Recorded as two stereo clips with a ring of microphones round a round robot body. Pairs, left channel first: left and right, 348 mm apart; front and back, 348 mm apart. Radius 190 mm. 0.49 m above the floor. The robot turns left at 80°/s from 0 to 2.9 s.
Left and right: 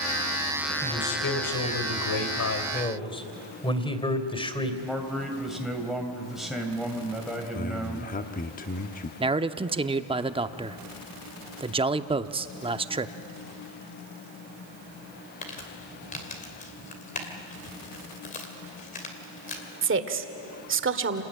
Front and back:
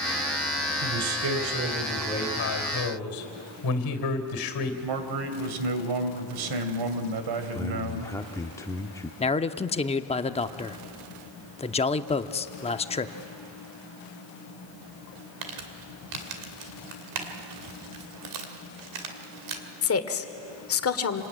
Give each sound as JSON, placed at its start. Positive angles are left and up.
{"t": 0.8, "sound": "a man speaking", "azimuth_deg": -175, "distance_m": 3.0}
{"t": 4.8, "sound": "a man speaking", "azimuth_deg": 180, "distance_m": 3.0}
{"t": 7.5, "sound": "a man speaking", "azimuth_deg": 70, "distance_m": 1.0}
{"t": 9.2, "sound": "a man speaking", "azimuth_deg": -40, "distance_m": 0.8}
{"t": 15.4, "sound": "crumpling", "azimuth_deg": 155, "distance_m": 2.5}
{"t": 19.8, "sound": "a woman speaking", "azimuth_deg": -40, "distance_m": 1.8}